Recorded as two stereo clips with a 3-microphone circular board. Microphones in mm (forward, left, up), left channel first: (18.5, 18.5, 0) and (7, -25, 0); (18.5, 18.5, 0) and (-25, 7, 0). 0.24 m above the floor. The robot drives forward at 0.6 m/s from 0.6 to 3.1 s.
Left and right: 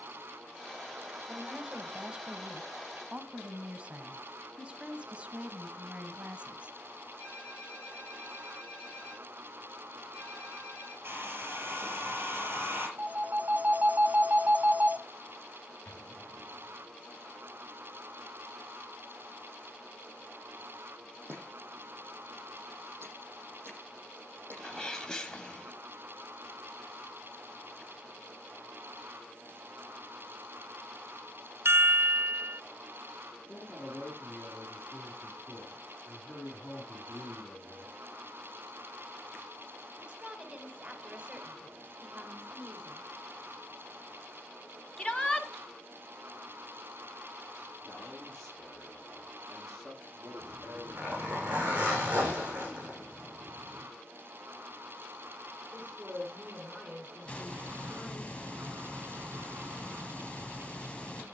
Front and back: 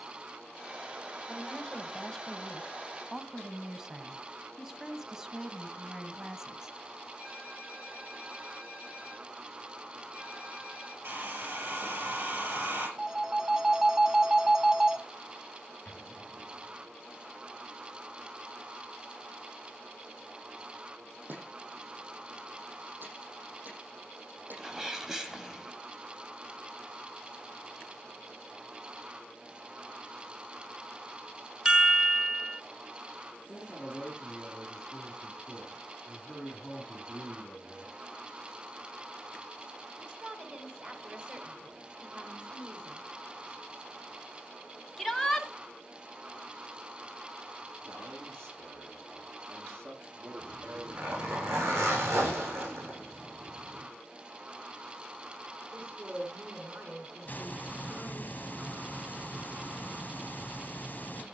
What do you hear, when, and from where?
1.3 s a woman speaking: 30° right, 1.6 m; by 6.8 s 105° right, 1.3 m
7.2 s a ringtone: 160° right, 10 m
11.0 s a hair dryer: 145° right, 5 m
13.0 s a phone ringing: 100° right, 1.0 m
15.8 s an explosion: 100° left, 1.4 m
21.3 s chopping: 130° right, 7.5 m
24.6 s a sneeze: 130° left, 1.1 m
31.6 s a chime: 95° right, 0.6 m
33.5 s a man speaking: 105° left, 4.5 m
40.0 s a woman speaking: 155° right, 1.4 m
45.0 s a shout: 105° left, 1.5 m
47.8 s a man speaking: 170° left, 8 m
50.4 s a zipper: 165° right, 7 m
55.7 s a woman speaking: 160° right, 2.5 m
57.2 s a hiss: 40° left, 1.5 m